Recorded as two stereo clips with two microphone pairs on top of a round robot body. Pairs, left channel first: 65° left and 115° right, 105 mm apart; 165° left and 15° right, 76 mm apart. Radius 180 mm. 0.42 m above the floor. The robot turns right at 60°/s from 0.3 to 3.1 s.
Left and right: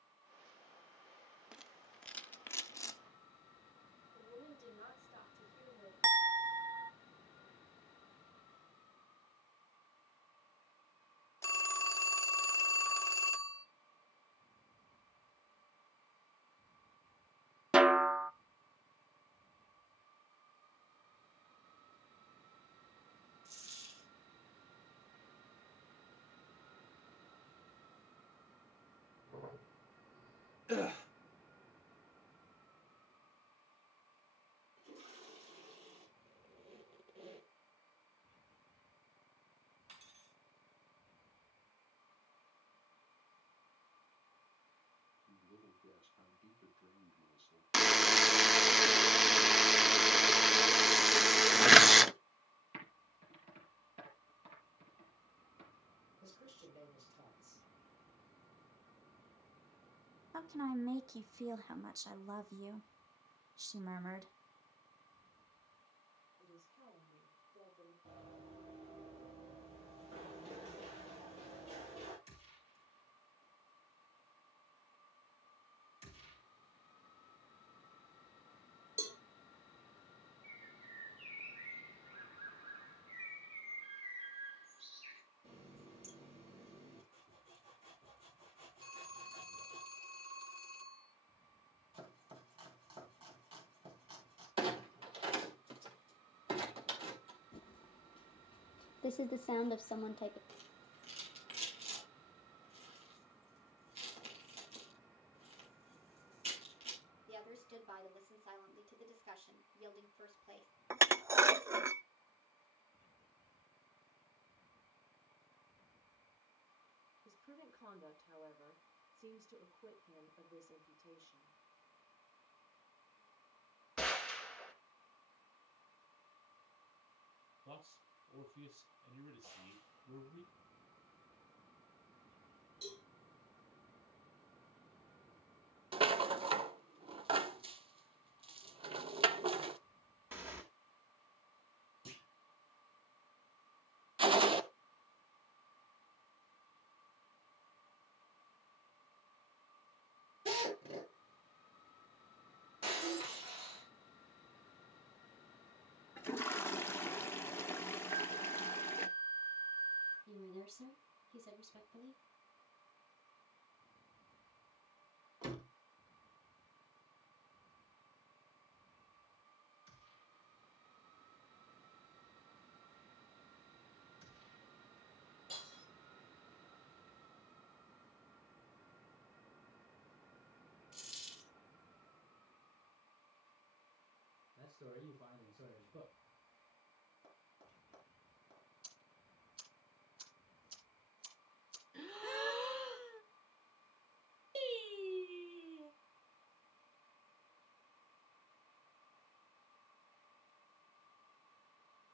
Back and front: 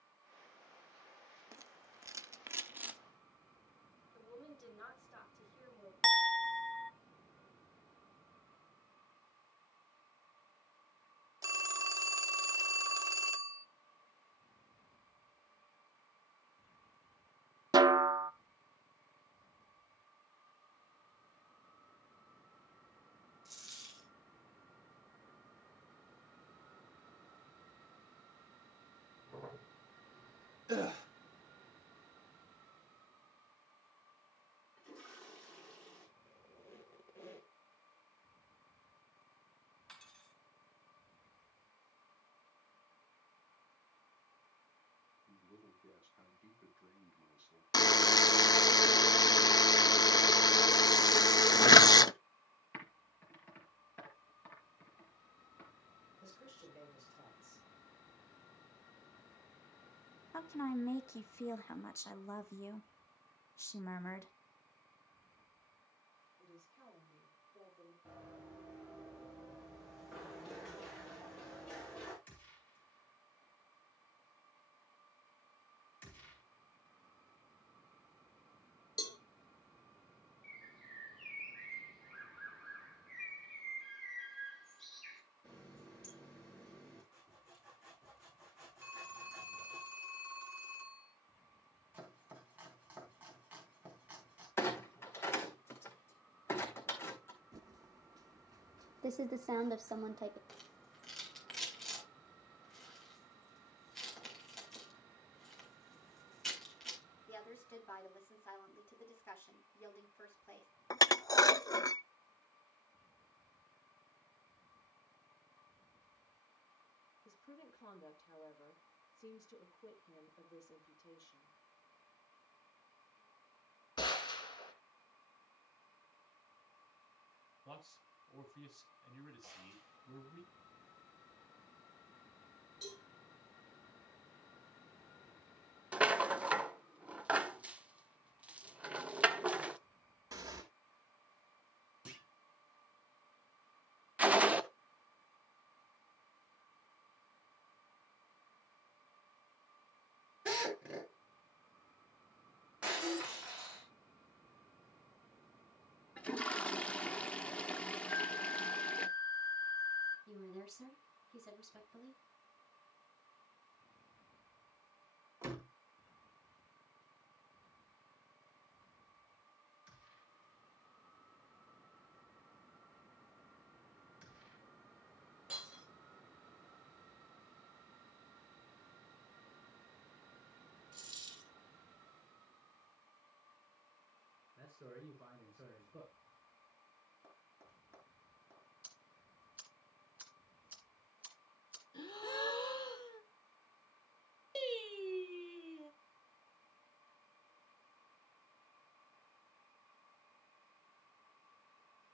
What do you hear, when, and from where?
1.5 s a rattle: 40° right, 0.8 m; by 3.0 s 50° left, 0.8 m
4.1 s a woman speaking: 110° right, 6.5 m
6.0 s a clink: 130° right, 0.7 m
11.4 s a phone ringing: 10° left, 1.0 m
17.7 s a snare drum: 35° right, 0.5 m
23.4 s a dropped coin: 100° right, 4.5 m
29.3 s a crack: 115° right, 8 m
30.7 s a gasp: 45° right, 2.5 m
34.8 s a toilet flushing: 115° right, 8 m
36.2 s a squeak: 140° right, 1.8 m
39.9 s cutlery clinking: 115° right, 2.5 m
45.3 s a man speaking: 85° right, 4 m
47.7 s a buzzer: 155° left, 0.5 m
52.7 s typing on a keyboard: 130° right, 4 m
56.2 s a man speaking: 90° right, 5 m
60.3 s a woman speaking: 160° right, 1.5 m
66.4 s a woman speaking: 115° right, 7.5 m
68.0 s running footsteps: 90° right, 7.5 m; by 72.2 s 115° right, 7.5 m
72.3 s a gunshot: 125° right, 5.5 m
79.0 s a cowbell: straight behind, 2.5 m
80.4 s a bird: 110° right, 4 m
85.4 s a running tap: 115° right, 6 m
87.1 s sawing: 95° right, 7.5 m
88.8 s a phone ringing: 75° right, 3 m
91.9 s chopping: 85° right, 4 m
94.6 s a clunk: 140° right, 3 m
97.5 s typing on a keyboard: 25° left, 0.7 m
100.5 s a rattle: 110° right, 4 m
107.3 s a woman speaking: 135° right, 4 m
110.9 s dishes clattering: 175° right, 0.6 m
117.2 s a woman speaking: 170° right, 2.5 m
124.0 s a gunshot: 150° left, 2.5 m
127.7 s a man speaking: 105° right, 5 m
129.4 s a gunshot: 95° right, 5 m
132.8 s a cowbell: 100° right, 8 m
135.9 s a rattle: 90° right, 0.7 m
140.3 s tearing paper: 50° right, 3 m
142.1 s a clunk: 90° right, 2.5 m
144.2 s a gunshot: 85° right, 0.9 m
150.4 s a drill: 90° right, 7 m
152.8 s breaking glass: 90° right, 6 m
156.2 s a toilet flushing: 110° left, 0.9 m
158.1 s a flute: 145° right, 3.5 m
160.3 s a woman speaking: 100° right, 6.5 m
165.4 s a door slam: 70° right, 3 m
169.9 s a gunshot: 90° right, 4.5 m
175.5 s breaking glass: 90° right, 8.5 m
180.9 s a dropped coin: 30° right, 2.5 m
184.6 s a man speaking: 75° right, 5.5 m
187.2 s tapping: 75° right, 4 m
188.8 s ticking: 80° right, 2 m
191.9 s a gasp: 160° left, 1.8 m
194.6 s singing: 110° right, 3 m